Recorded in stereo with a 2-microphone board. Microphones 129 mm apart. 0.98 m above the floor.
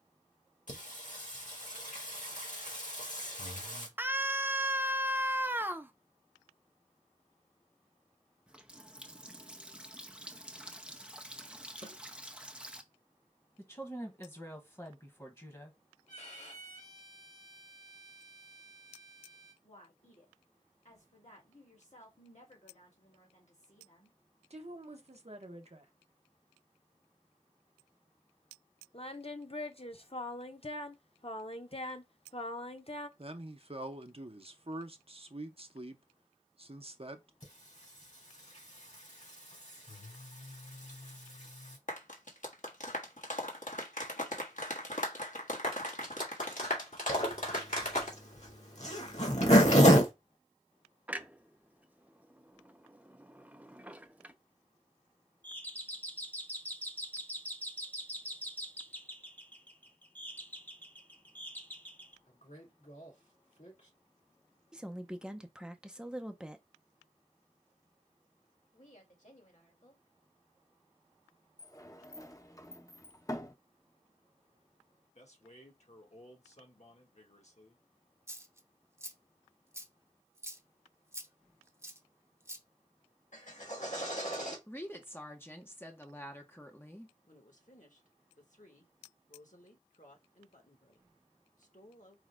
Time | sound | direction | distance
0.7 | singing | 70° left (ahead or behind) | 1.7 m
4.0 | a scream | 15° right (ahead or behind) | 0.5 m
8.5 | a running tap | 10° right (ahead or behind) | 0.6 m
11.8 | a snare drum | 75° left (ahead or behind) | 3.5 m
13.6 | a woman speaking | 30° left (ahead or behind) | 1.1 m
16.1 | a violin | 65° left (ahead or behind) | 1.8 m
19.6 | a woman speaking | 65° left (ahead or behind) | 1.9 m
24.5 | a woman speaking | 55° right (ahead or behind) | 0.9 m
28.9 | singing | 50° left (ahead or behind) | 0.6 m
33.2 | a man speaking | 50° right (ahead or behind) | 0.7 m
37.4 | singing | 75° left (ahead or behind) | 3 m
41.9 | a clap | 75° left (ahead or behind) | 1.2 m
45.6 | a clap | 75° left (ahead or behind) | 2 m
47.1 | a zipper | 60° left (ahead or behind) | 1.6 m
51.1 | a clunk | 10° right (ahead or behind) | 0.6 m
55.4 | a doorbell | 15° left (ahead or behind) | 0.7 m
62.3 | a man speaking | 75° left (ahead or behind) | 3 m
64.7 | a woman speaking | 5° right (ahead or behind) | 0.6 m
68.7 | a woman speaking | 70° left (ahead or behind) | 2 m
71.6 | a sliding door | 25° left (ahead or behind) | 0.6 m
75.2 | a man speaking | 60° left (ahead or behind) | 1.5 m
78.3 | a dropped coin | 20° right (ahead or behind) | 0.6 m
83.3 | a drill | 70° left (ahead or behind) | 1.7 m
84.7 | a woman speaking | 15° left (ahead or behind) | 0.8 m
87.3 | a woman speaking | 75° left (ahead or behind) | 1.4 m